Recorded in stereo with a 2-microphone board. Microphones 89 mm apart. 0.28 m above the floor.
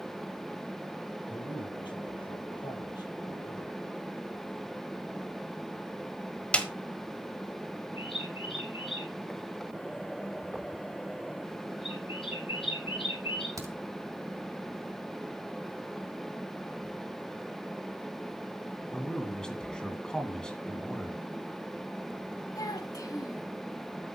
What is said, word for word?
The room is the picture of calmness and order.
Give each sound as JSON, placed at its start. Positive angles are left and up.
{"t": 1.3, "sound": "a man speaking", "side_deg": 60, "distance_m": 7.5}
{"t": 6.5, "sound": "a snare drum", "side_deg": 15, "distance_m": 1.3}
{"t": 8.0, "sound": "a bird", "side_deg": 80, "distance_m": 6.5}
{"t": 13.6, "sound": "a crack", "side_deg": -40, "distance_m": 2.5}
{"t": 18.9, "sound": "a man speaking", "side_deg": 10, "distance_m": 2.5}
{"t": 22.6, "sound": "a child speaking", "side_deg": 45, "distance_m": 1.8}